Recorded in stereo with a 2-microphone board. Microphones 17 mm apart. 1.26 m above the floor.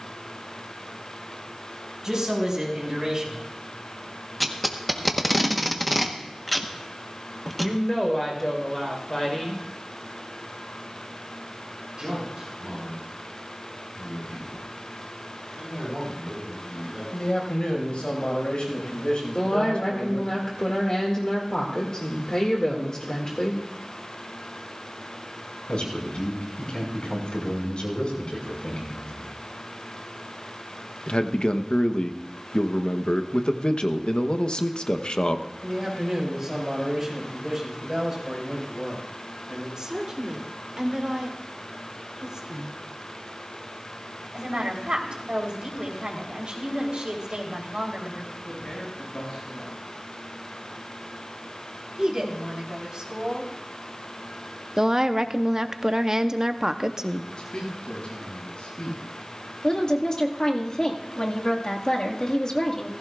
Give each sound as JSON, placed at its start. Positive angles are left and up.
{"t": 2.0, "sound": "a man speaking", "side_deg": -40, "distance_m": 6.0}
{"t": 4.4, "sound": "tape being pulled", "side_deg": 10, "distance_m": 1.2}
{"t": 7.6, "sound": "a woman speaking", "side_deg": 15, "distance_m": 4.0}
{"t": 12.0, "sound": "a man speaking", "side_deg": -50, "distance_m": 9.0}
{"t": 17.1, "sound": "a man speaking", "side_deg": 80, "distance_m": 5.5}
{"t": 19.4, "sound": "a woman speaking", "side_deg": 50, "distance_m": 2.5}
{"t": 25.7, "sound": "a man speaking", "side_deg": 75, "distance_m": 5.5}
{"t": 31.1, "sound": "a man speaking", "side_deg": 65, "distance_m": 0.9}
{"t": 35.6, "sound": "a man speaking", "side_deg": -35, "distance_m": 5.0}
{"t": 39.8, "sound": "a woman speaking", "side_deg": -55, "distance_m": 3.0}
{"t": 44.3, "sound": "a woman speaking", "side_deg": -75, "distance_m": 4.0}
{"t": 48.4, "sound": "a man speaking", "side_deg": 45, "distance_m": 6.0}
{"t": 52.0, "sound": "a woman speaking", "side_deg": -55, "distance_m": 4.0}
{"t": 54.8, "sound": "a woman speaking", "side_deg": -30, "distance_m": 0.7}
{"t": 57.4, "sound": "a man speaking", "side_deg": 70, "distance_m": 8.0}
{"t": 59.6, "sound": "a woman speaking", "side_deg": 40, "distance_m": 1.9}